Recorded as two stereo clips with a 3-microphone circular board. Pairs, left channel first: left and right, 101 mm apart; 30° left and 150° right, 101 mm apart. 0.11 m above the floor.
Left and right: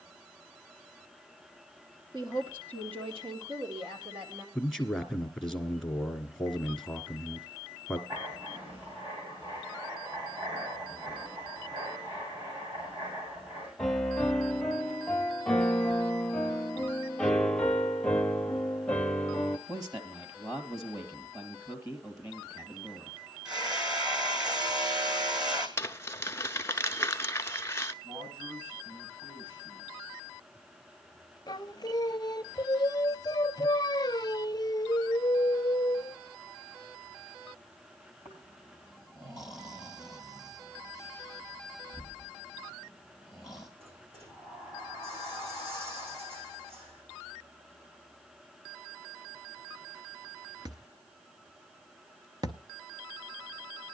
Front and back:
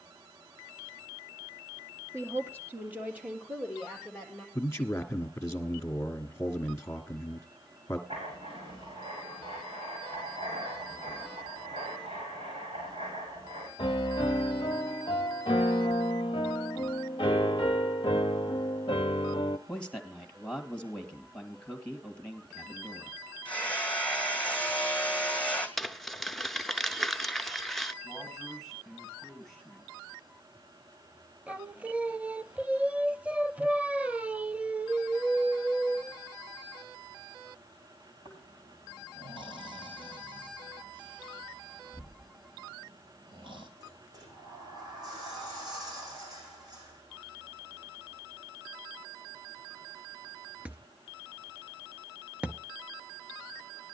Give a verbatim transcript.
We hoped to enjoy tranquility after that night. Couldn't you wrap him up at his own door and hold him in talk a minute? What? Twice that night, Rod was awakened by Mukoki opening the cabin door. Rogers and Hershey. I'm gonna be so proud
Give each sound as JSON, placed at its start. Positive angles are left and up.
{"t": 2.1, "sound": "a woman speaking", "azimuth_deg": -90, "distance_m": 2.0}
{"t": 4.5, "sound": "a man speaking", "azimuth_deg": 0, "distance_m": 1.3}
{"t": 8.1, "sound": "writing", "azimuth_deg": -125, "distance_m": 7.5}
{"t": 13.8, "sound": "a piano", "azimuth_deg": 5, "distance_m": 0.6}
{"t": 19.7, "sound": "a man speaking", "azimuth_deg": -45, "distance_m": 2.5}
{"t": 23.4, "sound": "hammering", "azimuth_deg": -45, "distance_m": 2.5}
{"t": 25.8, "sound": "crumpling", "azimuth_deg": 115, "distance_m": 0.5}
{"t": 28.0, "sound": "a man speaking", "azimuth_deg": -55, "distance_m": 9.5}
{"t": 31.5, "sound": "singing", "azimuth_deg": 135, "distance_m": 0.5}
{"t": 38.2, "sound": "snoring", "azimuth_deg": -130, "distance_m": 3.0}
{"t": 43.8, "sound": "a sliding door", "azimuth_deg": -100, "distance_m": 7.5}
{"t": 50.6, "sound": "a thud", "azimuth_deg": -75, "distance_m": 0.7}